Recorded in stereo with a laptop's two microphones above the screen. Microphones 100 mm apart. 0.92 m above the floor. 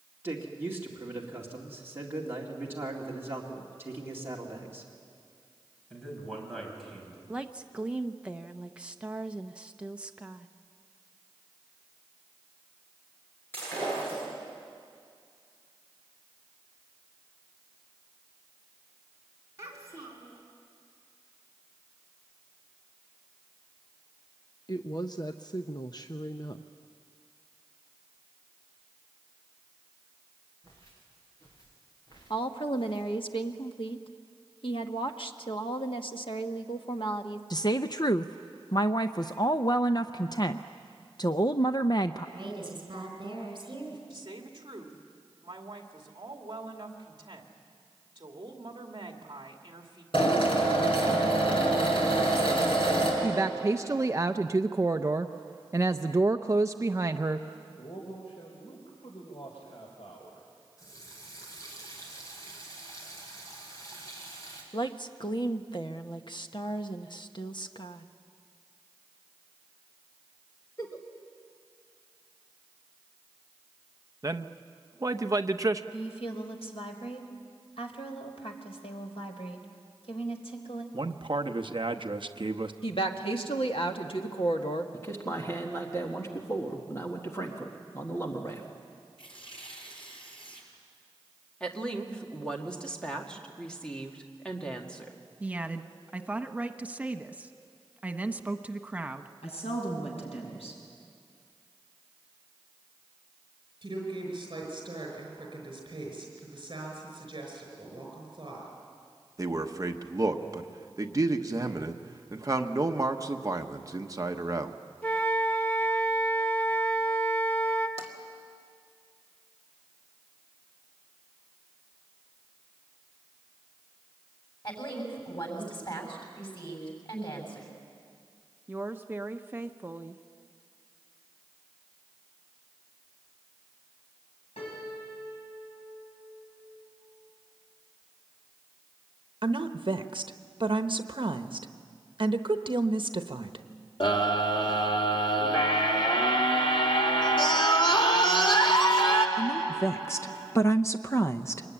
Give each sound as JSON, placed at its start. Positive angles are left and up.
{"t": 0.2, "sound": "a man speaking", "side_deg": -25, "distance_m": 2.5}
{"t": 5.9, "sound": "a man speaking", "side_deg": 5, "distance_m": 5.0}
{"t": 7.3, "sound": "a woman speaking", "side_deg": -10, "distance_m": 0.9}
{"t": 13.5, "sound": "breaking glass", "side_deg": 20, "distance_m": 10.0}
{"t": 19.6, "sound": "a child speaking", "side_deg": -30, "distance_m": 4.5}
{"t": 24.7, "sound": "a woman speaking", "side_deg": 45, "distance_m": 0.6}
{"t": 30.6, "sound": "footsteps", "side_deg": 30, "distance_m": 7.0}
{"t": 32.3, "sound": "a woman speaking", "side_deg": 60, "distance_m": 1.5}
{"t": 37.5, "sound": "a woman speaking", "side_deg": 45, "distance_m": 0.5}
{"t": 42.4, "sound": "a woman speaking", "side_deg": -50, "distance_m": 4.5}
{"t": 44.1, "sound": "a woman speaking", "side_deg": -45, "distance_m": 2.5}
{"t": 50.1, "sound": "a drill", "side_deg": 60, "distance_m": 4.5}
{"t": 53.2, "sound": "a woman speaking", "side_deg": -30, "distance_m": 0.5}
{"t": 57.8, "sound": "a man speaking", "side_deg": 80, "distance_m": 4.0}
{"t": 60.8, "sound": "a running tap", "side_deg": 35, "distance_m": 4.5}
{"t": 64.7, "sound": "a woman speaking", "side_deg": 50, "distance_m": 1.1}
{"t": 70.8, "sound": "a giggle", "side_deg": 30, "distance_m": 2.0}
{"t": 74.2, "sound": "a man speaking", "side_deg": -35, "distance_m": 0.7}
{"t": 75.9, "sound": "a woman speaking", "side_deg": 75, "distance_m": 3.5}
{"t": 80.9, "sound": "a man speaking", "side_deg": -55, "distance_m": 0.9}
{"t": 82.8, "sound": "a woman speaking", "side_deg": 60, "distance_m": 1.7}
{"t": 84.9, "sound": "a man speaking", "side_deg": 30, "distance_m": 1.6}
{"t": 89.2, "sound": "tearing paper", "side_deg": 60, "distance_m": 6.0}
{"t": 91.6, "sound": "a woman speaking", "side_deg": 10, "distance_m": 1.9}
{"t": 95.4, "sound": "a woman speaking", "side_deg": -15, "distance_m": 1.3}
{"t": 99.4, "sound": "a woman speaking", "side_deg": 90, "distance_m": 7.0}
{"t": 103.8, "sound": "a woman speaking", "side_deg": -50, "distance_m": 5.0}
{"t": 109.4, "sound": "a man speaking", "side_deg": -35, "distance_m": 1.1}
{"t": 115.0, "sound": "a flute", "side_deg": 20, "distance_m": 2.0}
{"t": 118.0, "sound": "tapping", "side_deg": 80, "distance_m": 2.5}
{"t": 124.6, "sound": "a woman speaking", "side_deg": 45, "distance_m": 6.5}
{"t": 128.7, "sound": "a woman speaking", "side_deg": -20, "distance_m": 0.7}
{"t": 134.6, "sound": "a piano", "side_deg": 80, "distance_m": 7.0}
{"t": 139.4, "sound": "a woman speaking", "side_deg": -55, "distance_m": 1.0}
{"t": 144.0, "sound": "a scream", "side_deg": 55, "distance_m": 3.0}
{"t": 149.4, "sound": "a woman speaking", "side_deg": 30, "distance_m": 0.6}